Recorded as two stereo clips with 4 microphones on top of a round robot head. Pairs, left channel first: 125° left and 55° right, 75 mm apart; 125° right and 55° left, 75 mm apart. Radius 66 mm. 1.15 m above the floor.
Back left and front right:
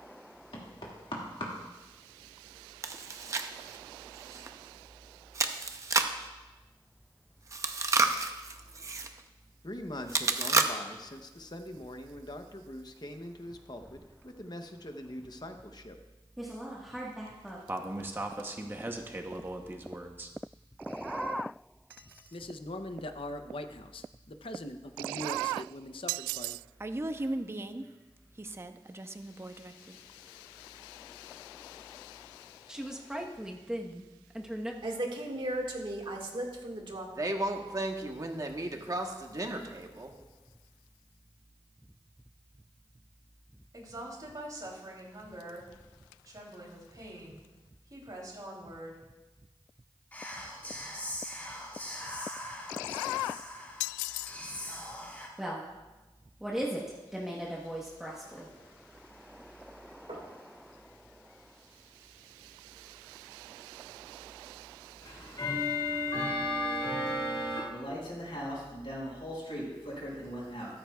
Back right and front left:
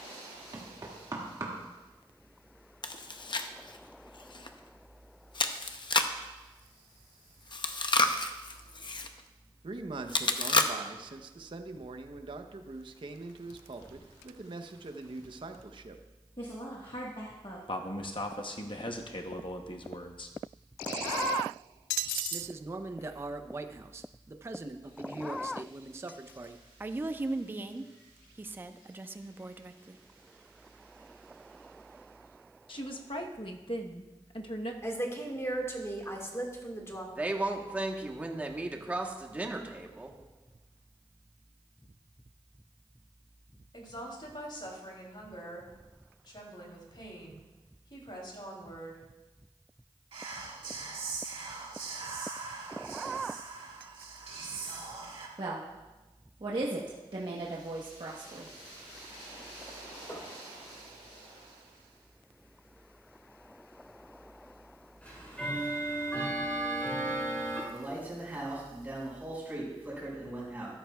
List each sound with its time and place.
0.5 s knocking: 105° left, 2 m
2.8 s chewing: 105° right, 0.7 m
9.6 s a man speaking: 85° left, 0.8 m
16.4 s a woman speaking: 145° right, 1.5 m
17.7 s a man speaking: 120° right, 0.9 m
22.3 s a man speaking: 120° left, 0.7 m
26.8 s a woman speaking: 5° right, 0.7 m
32.7 s a woman speaking: 140° right, 1.1 m
34.8 s a woman speaking: 65° right, 1.9 m
37.1 s a woman speaking: 15° right, 1.2 m
43.7 s a woman speaking: 100° right, 3 m
50.1 s whispering: 55° left, 2 m
55.4 s a woman speaking: 30° left, 1.1 m
60.1 s knocking: 55° right, 3.5 m
65.0 s ticking: 165° left, 5.5 m
67.7 s a man speaking: 130° left, 5.5 m